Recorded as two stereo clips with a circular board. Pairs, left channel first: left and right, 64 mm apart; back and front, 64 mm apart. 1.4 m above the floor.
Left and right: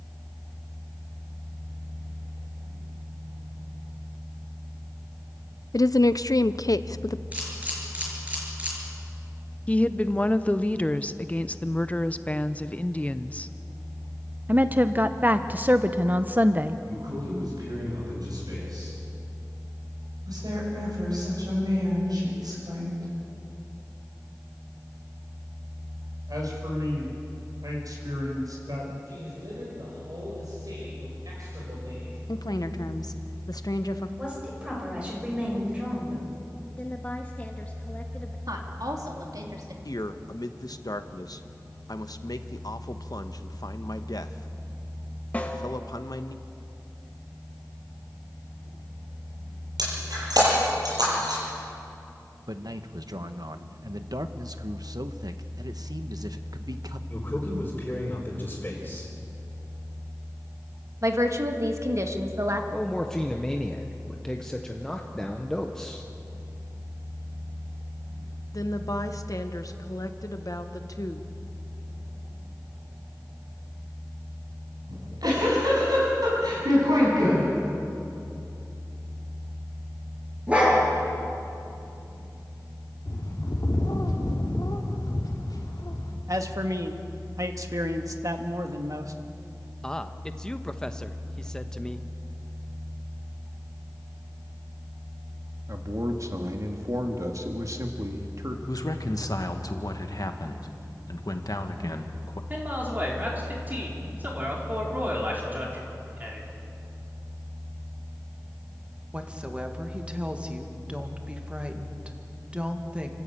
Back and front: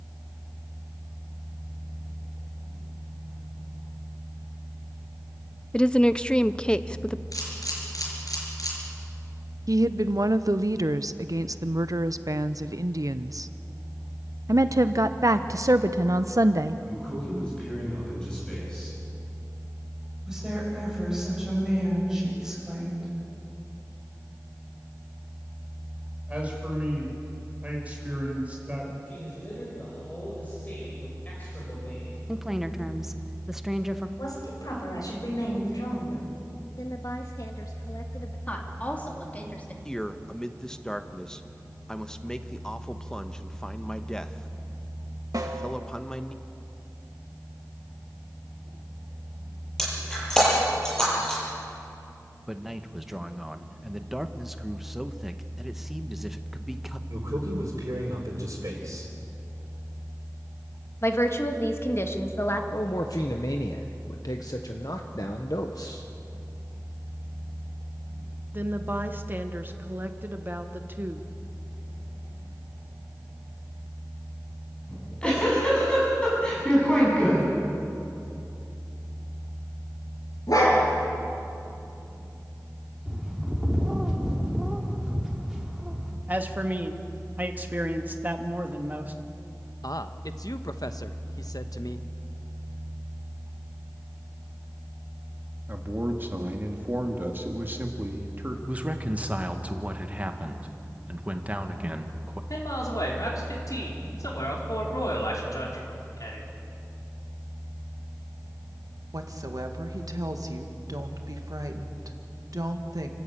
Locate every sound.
5.7 s a woman speaking: 105° left, 0.6 m
7.3 s a camera shutter: 160° right, 5.5 m
9.7 s a woman speaking: 20° left, 0.6 m
14.5 s a woman speaking: 30° right, 0.6 m
16.9 s a man speaking: 105° right, 7 m
20.3 s a woman speaking: 80° right, 8.5 m
26.3 s a man speaking: 70° right, 6 m
29.1 s a man speaking: 115° right, 5.5 m
32.3 s a woman speaking: 85° left, 1.3 m
34.2 s a woman speaking: 165° right, 6.5 m
36.8 s a woman speaking: 155° left, 1.5 m
38.5 s a woman speaking: 115° right, 3 m
39.9 s a man speaking: 100° left, 1.0 m
45.3 s a snare drum: 20° left, 1.8 m
49.8 s breaking glass: 100° right, 7.5 m
52.5 s a man speaking: 85° right, 0.9 m
57.1 s a man speaking: 25° left, 3.5 m
61.0 s a woman speaking: 130° right, 1.8 m
62.7 s a man speaking: 170° left, 1.1 m
68.5 s a woman speaking: 60° left, 1.0 m
74.9 s a giggle: 105° right, 7.5 m
80.5 s a dog barking: 160° right, 5.5 m
83.1 s a bird: 85° left, 3 m
86.3 s a man speaking: 60° right, 1.6 m
89.8 s a man speaking: 165° left, 1.0 m
95.7 s a man speaking: 55° right, 1.8 m
98.7 s a man speaking: 65° left, 1.6 m
102.5 s a man speaking: 155° right, 4.5 m
109.1 s a woman speaking: 20° right, 1.8 m